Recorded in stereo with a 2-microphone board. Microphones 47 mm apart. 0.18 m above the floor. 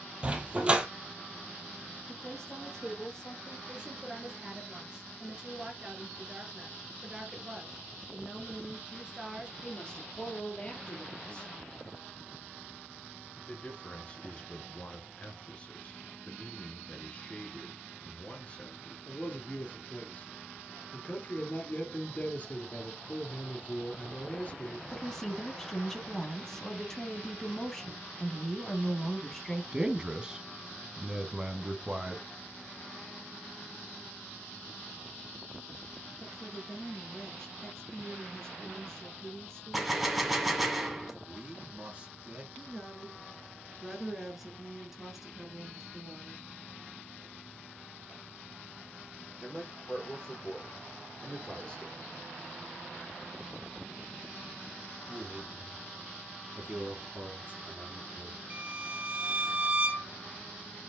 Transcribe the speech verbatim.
He placed on the table something Percy put on his hat at once, and the two walked out into the dark night, for dark it was, with no moon, few stars. "He must have quarrelled afterwards." The difference is but one of emphasis, the meaning that is shaded in one sentence. It was a beautiful place. The country had not yet been devastated by the cruel hand of war, and the landscape... I can see their exchange of glance or betray a deep emotion, and we are no longer straight. "Dangerous?" Ned Land replied. "But for the dying wretch, expiating his crimes so hideously..." "We must get..." He nodded, rather absently, and tossed a pebble into the water. "And my heart will forbore, and the thought is dead. You hate me, but your abhorrence cannot be paid."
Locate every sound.
0.2 s a dog barking: 20° right (ahead or behind), 1.4 m
2.1 s a woman speaking: 15° left (ahead or behind), 4.5 m
3.7 s a woman speaking: 15° right (ahead or behind), 3 m
9.6 s a woman speaking: 25° left (ahead or behind), 4 m
13.4 s a man speaking: 25° left (ahead or behind), 2.5 m
19.1 s a man speaking: 35° left (ahead or behind), 3 m
24.9 s a woman speaking: 10° left (ahead or behind), 1.3 m
29.7 s a man speaking: 20° right (ahead or behind), 1.1 m
36.2 s a woman speaking: 15° left (ahead or behind), 4 m
39.7 s a gunshot: 5° right (ahead or behind), 1.7 m
41.2 s a man speaking: 15° right (ahead or behind), 4 m
42.6 s a woman speaking: 5° right (ahead or behind), 2.5 m
49.4 s a man speaking: 15° left (ahead or behind), 5.5 m
55.1 s a man speaking: 20° right (ahead or behind), 4 m
58.5 s a violin: 35° right (ahead or behind), 1.2 m